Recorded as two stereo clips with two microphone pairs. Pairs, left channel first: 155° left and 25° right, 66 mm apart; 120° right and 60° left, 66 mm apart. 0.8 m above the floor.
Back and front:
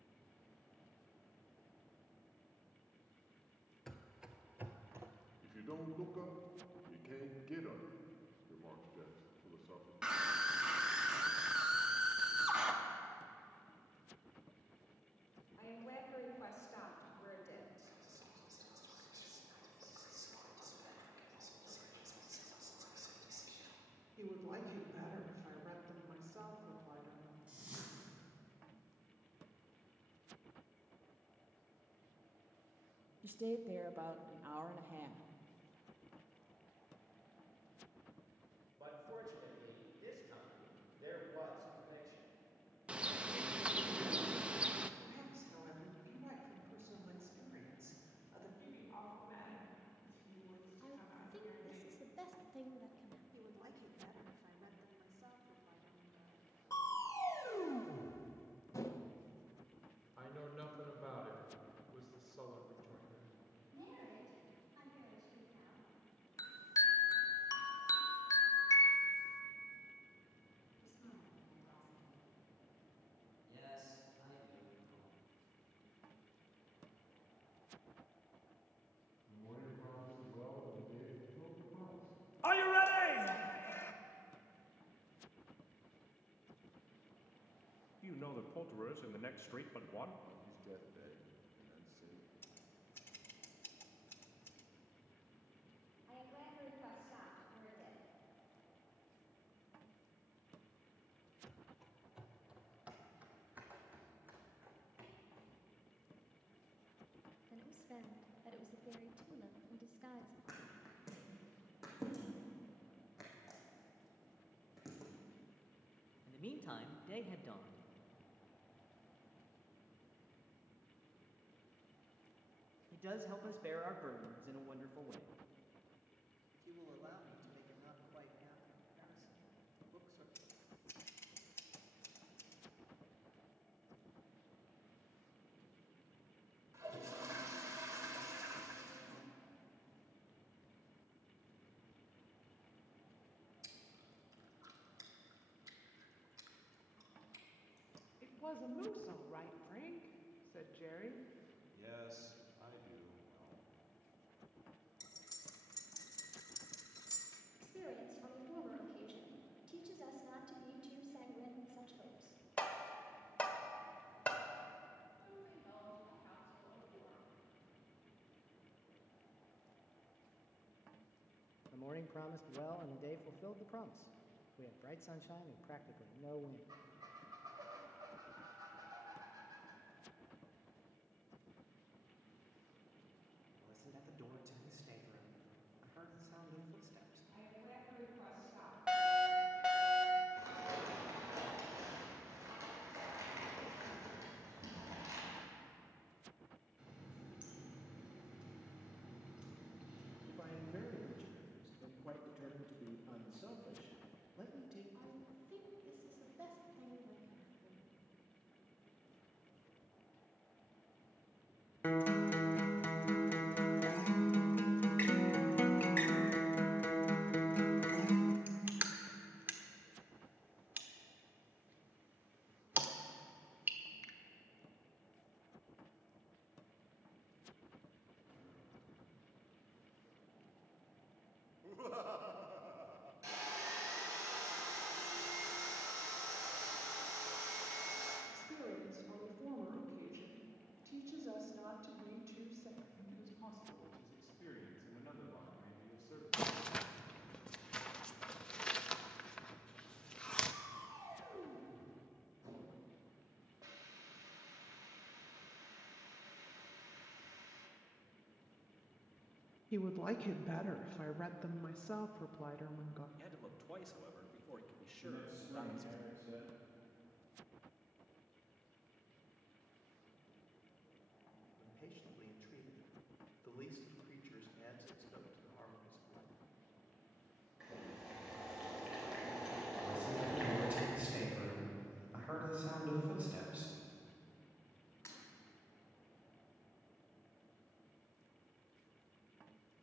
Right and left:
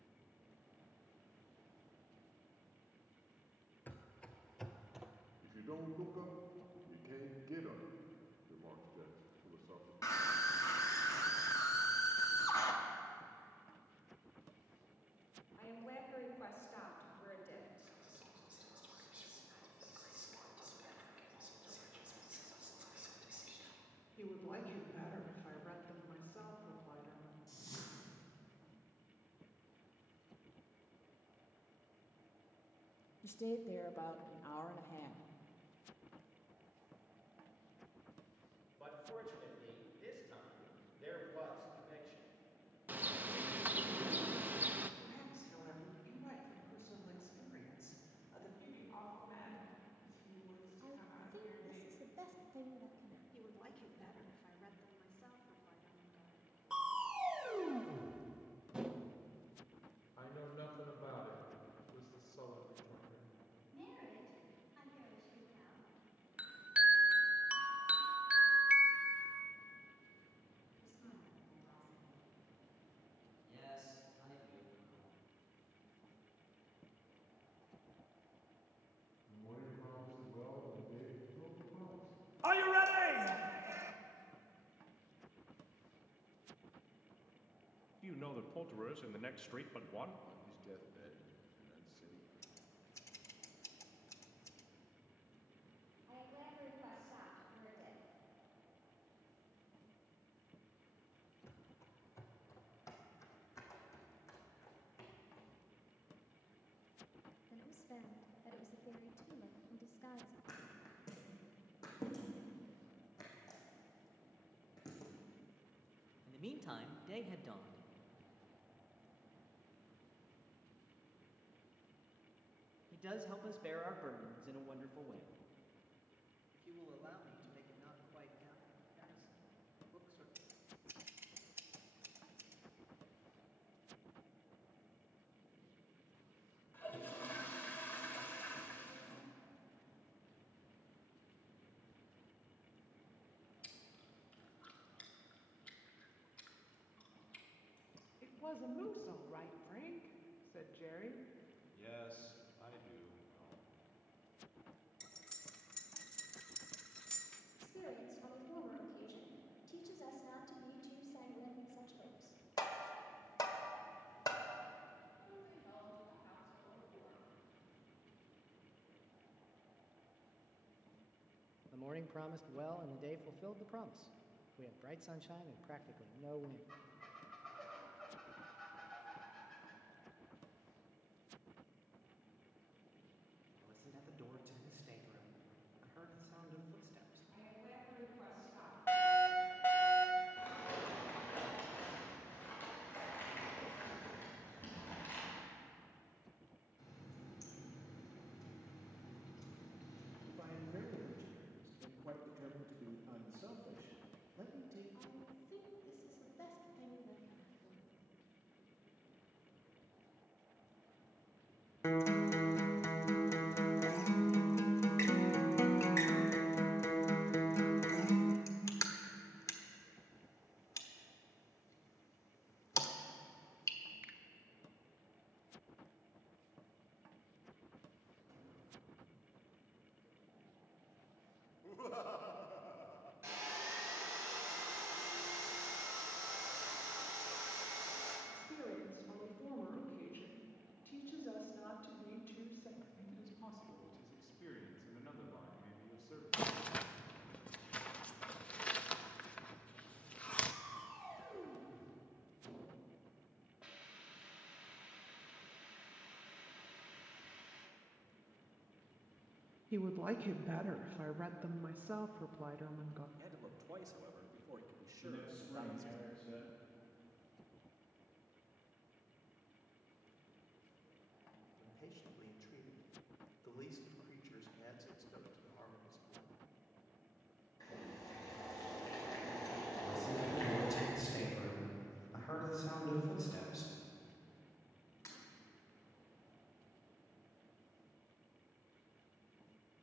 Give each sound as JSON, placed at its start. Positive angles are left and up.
{"t": 3.9, "sound": "running footsteps", "azimuth_deg": -125, "distance_m": 0.8}
{"t": 5.4, "sound": "a man speaking", "azimuth_deg": 50, "distance_m": 1.4}
{"t": 10.0, "sound": "a scream", "azimuth_deg": -100, "distance_m": 1.7}
{"t": 15.6, "sound": "a woman speaking", "azimuth_deg": -165, "distance_m": 3.0}
{"t": 17.8, "sound": "whispering", "azimuth_deg": -10, "distance_m": 3.0}
{"t": 24.2, "sound": "a woman speaking", "azimuth_deg": -60, "distance_m": 2.5}
{"t": 27.5, "sound": "a whoosh", "azimuth_deg": -95, "distance_m": 4.0}
{"t": 33.2, "sound": "a woman speaking", "azimuth_deg": -80, "distance_m": 0.9}
{"t": 38.8, "sound": "a man speaking", "azimuth_deg": -20, "distance_m": 3.5}
{"t": 42.9, "sound": "a bird", "azimuth_deg": 25, "distance_m": 0.5}
{"t": 45.0, "sound": "a woman speaking", "azimuth_deg": -75, "distance_m": 3.5}
{"t": 48.6, "sound": "a woman speaking", "azimuth_deg": -150, "distance_m": 5.5}
{"t": 50.8, "sound": "a woman speaking", "azimuth_deg": 55, "distance_m": 1.2}
{"t": 53.3, "sound": "a woman speaking", "azimuth_deg": -45, "distance_m": 1.9}
{"t": 56.7, "sound": "crushing", "azimuth_deg": 140, "distance_m": 0.8}
{"t": 60.2, "sound": "a woman speaking", "azimuth_deg": -115, "distance_m": 2.5}
{"t": 63.7, "sound": "a woman speaking", "azimuth_deg": -35, "distance_m": 6.0}
{"t": 66.4, "sound": "a chime", "azimuth_deg": 130, "distance_m": 1.4}
{"t": 70.8, "sound": "a woman speaking", "azimuth_deg": -160, "distance_m": 4.5}
{"t": 73.5, "sound": "a man speaking", "azimuth_deg": -15, "distance_m": 6.0}
{"t": 79.3, "sound": "a man speaking", "azimuth_deg": -160, "distance_m": 4.5}
{"t": 82.4, "sound": "a shout", "azimuth_deg": 105, "distance_m": 1.1}
{"t": 88.0, "sound": "a man speaking", "azimuth_deg": 170, "distance_m": 0.8}
{"t": 90.2, "sound": "a man speaking", "azimuth_deg": -35, "distance_m": 1.3}
{"t": 92.4, "sound": "scissors", "azimuth_deg": -155, "distance_m": 0.7}
{"t": 96.1, "sound": "a woman speaking", "azimuth_deg": 35, "distance_m": 2.5}
{"t": 101.5, "sound": "running footsteps", "azimuth_deg": -125, "distance_m": 1.0}
{"t": 107.5, "sound": "a woman speaking", "azimuth_deg": -95, "distance_m": 1.3}
{"t": 110.5, "sound": "a thud", "azimuth_deg": -110, "distance_m": 3.5}
{"t": 116.3, "sound": "a man speaking", "azimuth_deg": 140, "distance_m": 0.9}
{"t": 122.9, "sound": "a man speaking", "azimuth_deg": -5, "distance_m": 0.8}
{"t": 126.5, "sound": "a man speaking", "azimuth_deg": -5, "distance_m": 1.8}
{"t": 130.3, "sound": "scissors", "azimuth_deg": 110, "distance_m": 0.7}
{"t": 136.7, "sound": "a toilet flushing", "azimuth_deg": -65, "distance_m": 1.4}
{"t": 143.6, "sound": "chewing", "azimuth_deg": -55, "distance_m": 1.5}
{"t": 148.2, "sound": "a woman speaking", "azimuth_deg": -155, "distance_m": 1.2}
{"t": 151.8, "sound": "a man speaking", "azimuth_deg": -55, "distance_m": 1.6}
{"t": 155.0, "sound": "cutlery clinking", "azimuth_deg": 165, "distance_m": 0.9}
{"t": 157.6, "sound": "a woman speaking", "azimuth_deg": -100, "distance_m": 2.0}
{"t": 162.6, "sound": "tapping", "azimuth_deg": -135, "distance_m": 1.4}
{"t": 165.2, "sound": "a woman speaking", "azimuth_deg": -150, "distance_m": 6.0}
{"t": 171.7, "sound": "a man speaking", "azimuth_deg": 140, "distance_m": 0.5}
{"t": 176.7, "sound": "a squeak", "azimuth_deg": -35, "distance_m": 1.9}
{"t": 183.6, "sound": "a man speaking", "azimuth_deg": 5, "distance_m": 2.0}
{"t": 187.3, "sound": "a woman speaking", "azimuth_deg": -20, "distance_m": 6.0}
{"t": 188.9, "sound": "a fire alarm", "azimuth_deg": -95, "distance_m": 2.0}
{"t": 190.4, "sound": "crumpling", "azimuth_deg": -60, "distance_m": 4.0}
{"t": 196.8, "sound": "a running tap", "azimuth_deg": -100, "distance_m": 3.5}
{"t": 200.3, "sound": "a man speaking", "azimuth_deg": 50, "distance_m": 1.3}
{"t": 204.9, "sound": "a woman speaking", "azimuth_deg": -85, "distance_m": 2.0}
{"t": 211.8, "sound": "a guitar", "azimuth_deg": -150, "distance_m": 0.9}
{"t": 218.5, "sound": "crushing", "azimuth_deg": -85, "distance_m": 1.1}
{"t": 224.0, "sound": "a finger snap", "azimuth_deg": 125, "distance_m": 0.7}
{"t": 228.3, "sound": "an explosion", "azimuth_deg": 40, "distance_m": 2.5}
{"t": 231.6, "sound": "laughter", "azimuth_deg": -75, "distance_m": 1.3}
{"t": 233.2, "sound": "sawing", "azimuth_deg": 5, "distance_m": 5.5}
{"t": 238.3, "sound": "a woman speaking", "azimuth_deg": -65, "distance_m": 2.5}
{"t": 242.8, "sound": "a man speaking", "azimuth_deg": -155, "distance_m": 1.9}
{"t": 246.3, "sound": "crumpling", "azimuth_deg": -145, "distance_m": 0.6}
{"t": 250.5, "sound": "crushing", "azimuth_deg": -30, "distance_m": 2.0}
{"t": 253.6, "sound": "a hiss", "azimuth_deg": -15, "distance_m": 1.6}
{"t": 259.7, "sound": "a woman speaking", "azimuth_deg": 95, "distance_m": 0.6}
{"t": 263.2, "sound": "a man speaking", "azimuth_deg": 65, "distance_m": 1.4}
{"t": 265.0, "sound": "a man speaking", "azimuth_deg": -50, "distance_m": 1.7}
{"t": 271.6, "sound": "a man speaking", "azimuth_deg": -145, "distance_m": 2.0}
{"t": 277.6, "sound": "boiling", "azimuth_deg": -105, "distance_m": 4.5}
{"t": 279.8, "sound": "a man speaking", "azimuth_deg": -95, "distance_m": 5.0}
{"t": 285.1, "sound": "breaking glass", "azimuth_deg": -155, "distance_m": 3.5}